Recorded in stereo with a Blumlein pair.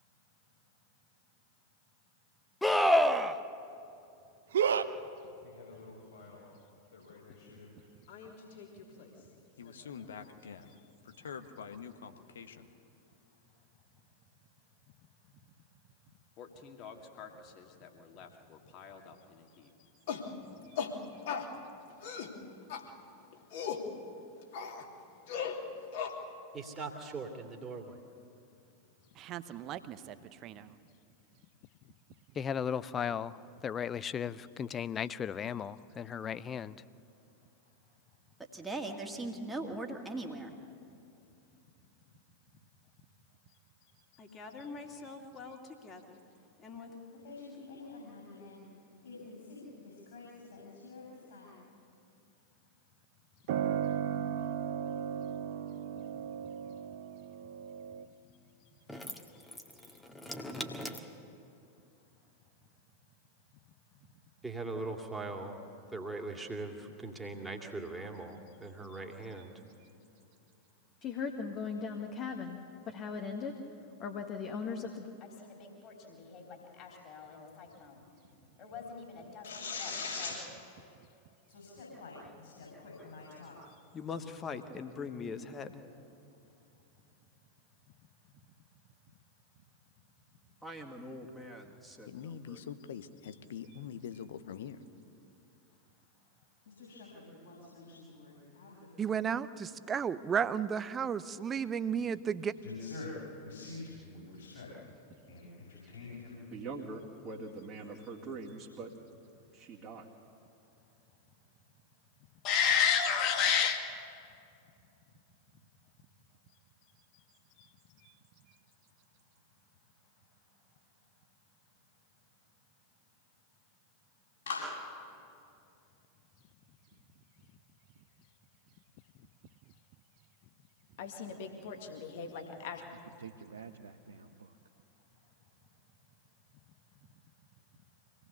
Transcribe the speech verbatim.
Soon back again, perturbed by a new complication. Fourteen dogs' carcasses that were left were piled up in a heap. He stopped short in the doorway. Handsome likeness, said Petrino. She had a little file that rightly should have contained nitrate of amyl in her right hand. But today, there seemed no order anywhere. I gathered myself well together, and with... She had a little file that rightly should have contained nitrate of amyl in her right hand. She heard them going down the cabin, but how it ended, or whether the owners of the... I've seen a big fortune behave like an ash barrel in a cyclone. There wasn't even a dust left. So step quiet and step quick when I talk. You must fight and bring me his head. I am an old man, said It may be so placed as to be only visible from here. He went out to scout round the house, leaving me at the gate. The younger wedded the man of her dreams, but she died. I've seen a big fortune behave like an ash. Take the badge back now, book.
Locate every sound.
2.6 s a scream: 5° left, 1.2 m; by 4.9 s 75° right, 0.9 m
5.4 s a man speaking: 70° left, 4 m
8.1 s a woman speaking: 55° left, 3.5 m
9.6 s a man speaking: 65° left, 1.2 m
16.4 s a man speaking: 40° left, 2.5 m
20.1 s a shout: 55° left, 3 m
26.5 s a man speaking: 20° right, 2.5 m
29.1 s a woman speaking: 35° right, 0.8 m
32.4 s a man speaking: 20° left, 0.5 m
38.4 s a woman speaking: 10° right, 2 m
44.2 s a woman speaking: 25° left, 2.5 m
47.1 s a woman speaking: 60° left, 7 m
53.5 s a piano: 50° right, 0.9 m
58.9 s dripping: 5° left, 1.6 m
64.4 s a man speaking: 10° right, 2.5 m
71.0 s a woman speaking: 35° left, 1.6 m
75.2 s a woman speaking: 35° left, 3.5 m
79.4 s tearing paper: 70° left, 7.5 m
81.5 s a man speaking: 60° left, 7.5 m
83.9 s a man speaking: 20° left, 1.3 m
90.6 s a man speaking: 5° right, 2 m
92.1 s a man speaking: 60° left, 1.0 m
96.7 s a woman speaking: 65° left, 6 m
99.0 s a woman speaking: 25° right, 0.7 m
102.6 s a man speaking: 65° left, 6 m
106.5 s a man speaking: 30° right, 2 m
112.5 s a shout: 35° left, 2 m
124.5 s a clap: 70° left, 7.5 m
131.0 s a woman speaking: 55° left, 2 m
132.9 s a man speaking: 70° right, 0.8 m